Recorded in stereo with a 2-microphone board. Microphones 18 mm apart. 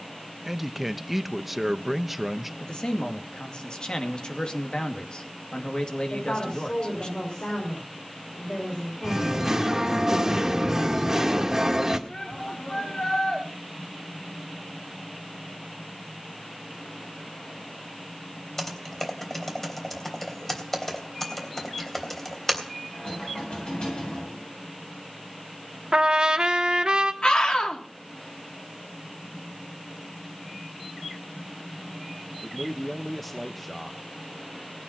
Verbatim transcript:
Auntie can't eat what Sarah brings her. At the same moment, Constance Channing was traversing the boundaries, on her way to Lady Augusta York's. There was an It may be only a slight shock.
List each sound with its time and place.
0.5 s a man speaking: 10° right (ahead or behind), 1.0 m
2.6 s a man speaking: 65° left (ahead or behind), 2.5 m
6.1 s a woman speaking: 75° left (ahead or behind), 5 m
9.0 s singing: 30° right (ahead or behind), 1.5 m
12.1 s a shout: 60° left (ahead or behind), 3 m
18.6 s typing on a keyboard: 20° left (ahead or behind), 3 m
22.9 s knocking: 75° left (ahead or behind), 9.5 m
25.9 s a trumpet: 60° right (ahead or behind), 1.4 m
27.2 s a scream: 75° left (ahead or behind), 4 m
32.4 s a man speaking: 5° left (ahead or behind), 1.2 m